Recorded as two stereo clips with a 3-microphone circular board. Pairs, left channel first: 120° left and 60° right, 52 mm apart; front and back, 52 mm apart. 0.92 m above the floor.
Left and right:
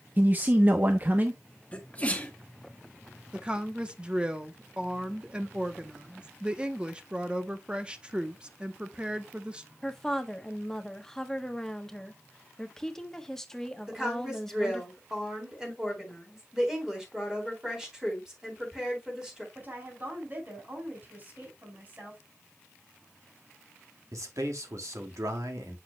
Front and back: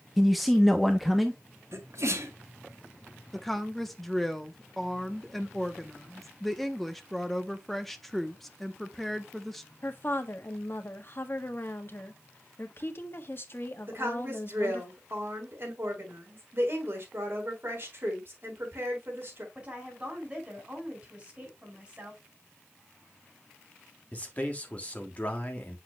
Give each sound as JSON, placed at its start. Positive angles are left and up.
{"t": 0.2, "sound": "a man speaking", "azimuth_deg": -90, "distance_m": 0.8}
{"t": 1.7, "sound": "a sneeze", "azimuth_deg": 180, "distance_m": 2.0}
{"t": 3.3, "sound": "a woman speaking", "azimuth_deg": -80, "distance_m": 0.7}
{"t": 9.8, "sound": "a woman speaking", "azimuth_deg": 40, "distance_m": 1.2}
{"t": 13.9, "sound": "a woman speaking", "azimuth_deg": -140, "distance_m": 4.0}
{"t": 19.6, "sound": "a woman speaking", "azimuth_deg": -115, "distance_m": 5.0}
{"t": 24.1, "sound": "a man speaking", "azimuth_deg": -60, "distance_m": 1.8}